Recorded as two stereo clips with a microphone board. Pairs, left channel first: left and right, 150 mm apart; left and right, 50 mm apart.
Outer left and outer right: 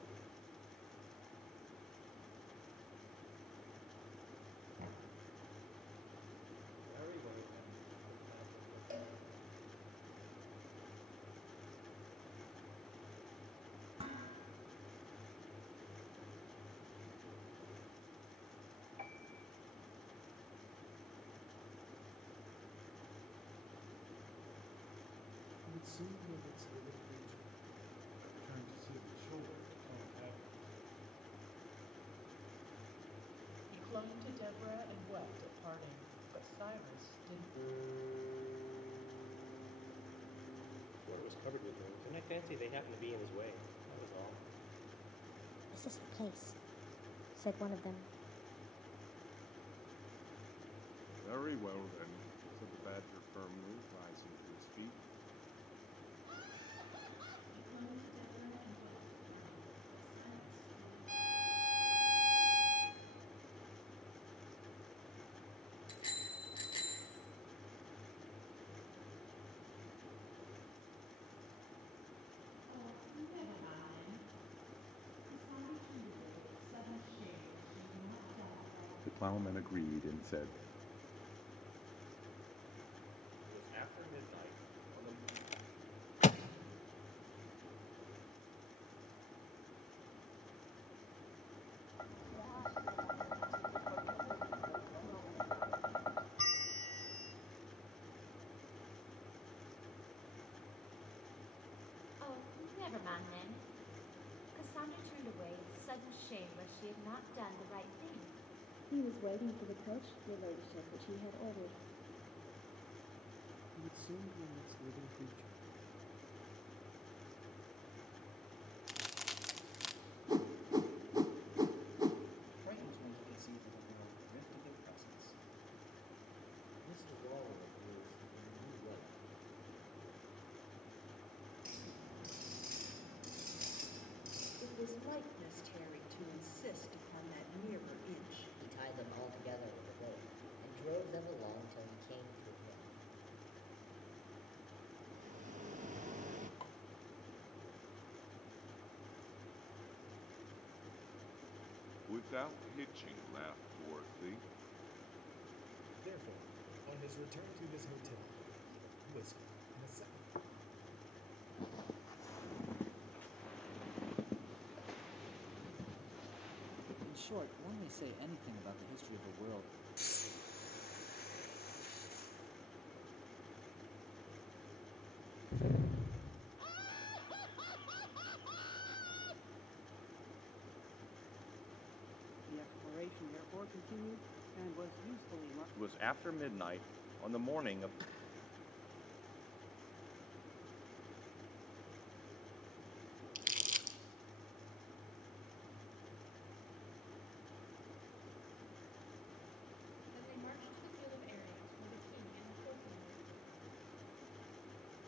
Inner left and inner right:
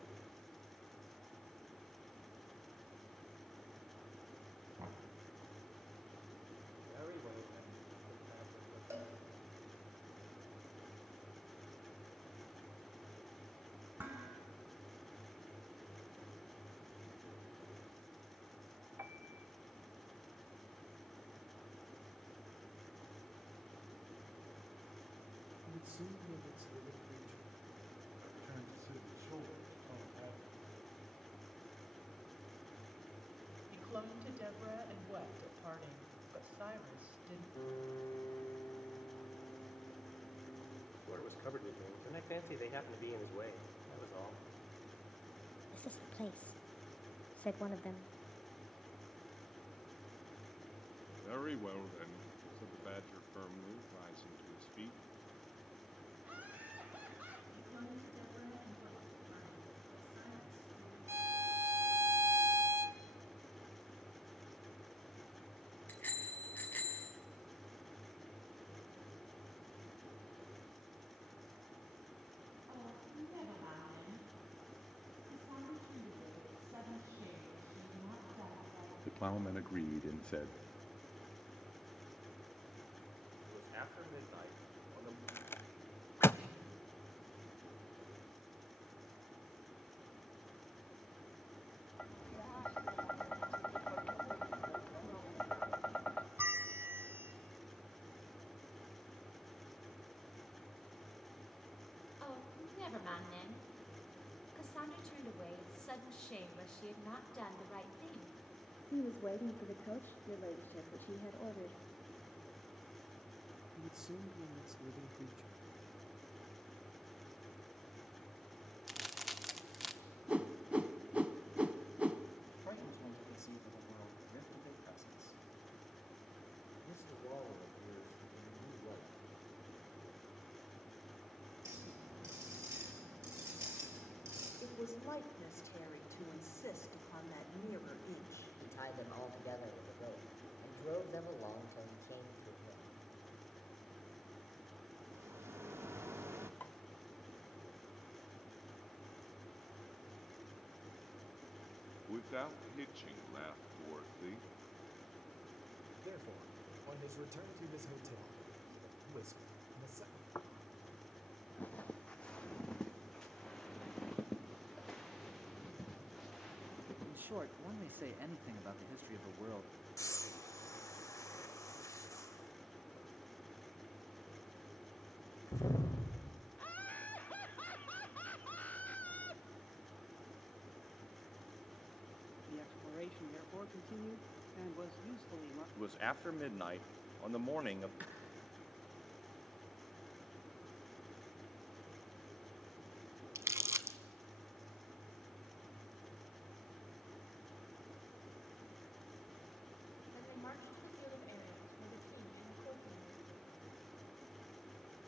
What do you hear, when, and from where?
4.8 s knocking: 65° right (ahead or behind), 3 m
6.9 s a man speaking: 70° right (ahead or behind), 2 m
8.9 s a cowbell: 60° right (ahead or behind), 4.5 m
14.0 s dishes clattering: 40° right (ahead or behind), 4 m
19.0 s a piano: 50° right (ahead or behind), 1.5 m
25.7 s a man speaking: 35° right (ahead or behind), 1.9 m
28.2 s a man speaking: 75° right (ahead or behind), 4.5 m
33.7 s a woman speaking: 30° right (ahead or behind), 3 m
37.5 s a piano: 75° left (ahead or behind), 3 m
40.9 s a man speaking: 50° left (ahead or behind), 2 m
45.7 s a woman speaking: 25° left (ahead or behind), 0.8 m
51.2 s a man speaking: 20° left (ahead or behind), 0.6 m
56.2 s laughter: 30° right (ahead or behind), 3 m
57.5 s a woman speaking: 55° right (ahead or behind), 9.5 m
61.1 s a violin: 55° right (ahead or behind), 0.7 m
65.9 s a bicycle bell: 30° left (ahead or behind), 3.5 m
72.7 s a woman speaking: 65° right (ahead or behind), 5 m
79.0 s a man speaking: 15° left (ahead or behind), 0.7 m
83.5 s a man speaking: 65° right (ahead or behind), 2.5 m
85.3 s a rattle: 50° left (ahead or behind), 0.6 m
92.0 s tapping: 20° left (ahead or behind), 0.7 m
96.4 s a bell: 45° right (ahead or behind), 0.9 m
102.2 s a woman speaking: 10° left (ahead or behind), 2.5 m
108.9 s a woman speaking: 40° left (ahead or behind), 1.1 m
113.8 s a man speaking: 10° right (ahead or behind), 0.7 m
118.9 s a crack: centre (ahead or behind), 1.0 m
120.3 s a whoosh: 25° right (ahead or behind), 0.9 m
122.5 s a man speaking: 70° left (ahead or behind), 3 m
126.8 s a man speaking: 55° left (ahead or behind), 2 m
131.7 s a clink: 65° right (ahead or behind), 6.5 m
134.6 s a woman speaking: 65° left (ahead or behind), 2.5 m
138.6 s a man speaking: 60° left (ahead or behind), 2 m
145.1 s a rattle: 55° right (ahead or behind), 0.9 m
146.6 s a pop: 35° left (ahead or behind), 0.5 m
152.1 s a man speaking: centre (ahead or behind), 0.8 m
156.0 s a man speaking: 70° right (ahead or behind), 1.7 m
160.3 s footsteps: 55° left (ahead or behind), 1.0 m; by 167.1 s 5° right (ahead or behind), 4.5 m
167.1 s a man speaking: 40° right (ahead or behind), 0.8 m
170.0 s breathing: 85° left, 0.9 m
176.6 s laughter: 30° left (ahead or behind), 0.7 m
182.5 s a man speaking: 15° left (ahead or behind), 0.8 m
185.8 s a man speaking: 5° left (ahead or behind), 0.6 m
188.0 s a clap: 30° right (ahead or behind), 7 m
193.3 s crumpling: 60° right (ahead or behind), 0.8 m
200.1 s a woman speaking: 60° left (ahead or behind), 3 m